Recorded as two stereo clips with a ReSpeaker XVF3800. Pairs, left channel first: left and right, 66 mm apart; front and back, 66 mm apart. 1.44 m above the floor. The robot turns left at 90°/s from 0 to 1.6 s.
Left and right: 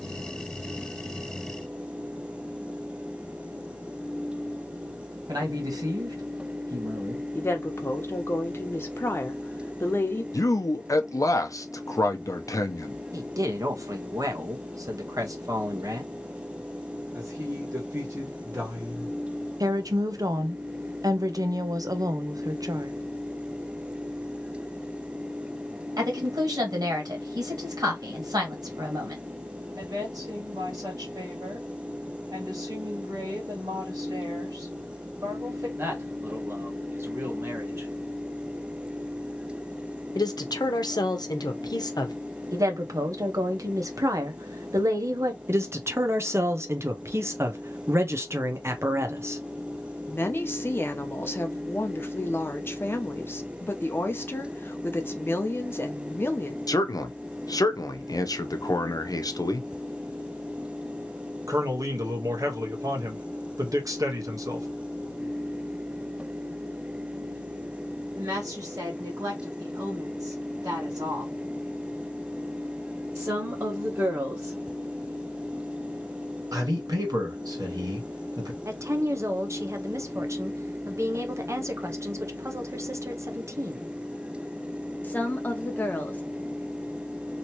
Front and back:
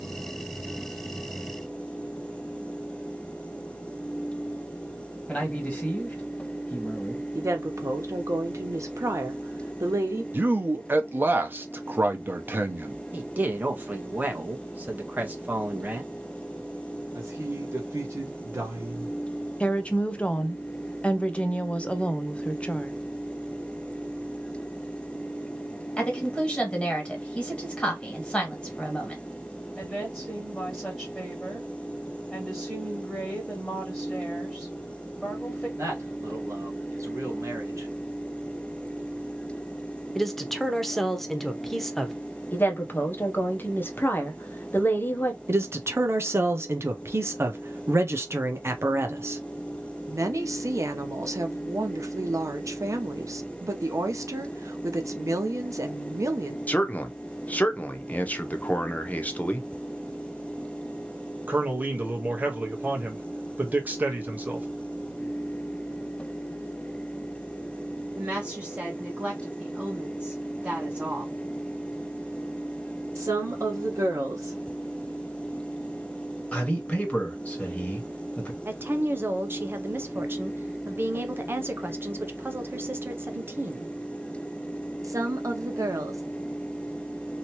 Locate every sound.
5.3 s a man speaking: 75° right, 2 m
7.3 s a woman speaking: 140° left, 0.9 m
10.3 s a man speaking: 120° left, 0.7 m
13.1 s a man speaking: 115° right, 1.1 m
17.1 s a man speaking: 130° right, 1.0 m
19.6 s a woman speaking: 75° right, 0.7 m
26.0 s a woman speaking: 75° right, 2.0 m
29.8 s a woman speaking: 85° right, 1.8 m
35.8 s a man speaking: 135° right, 1.8 m
40.1 s a man speaking: 85° left, 0.8 m
42.5 s a woman speaking: 60° right, 1.0 m
45.5 s a man speaking: 135° right, 0.7 m
50.1 s a woman speaking: 145° left, 0.8 m
56.7 s a man speaking: 65° left, 0.7 m
61.5 s a man speaking: 120° right, 1.1 m
68.2 s a woman speaking: 110° right, 1.3 m
73.2 s a woman speaking: 135° right, 1.3 m
76.5 s a man speaking: 70° right, 2 m
78.7 s a woman speaking: 130° right, 0.8 m
85.0 s a woman speaking: 150° left, 0.8 m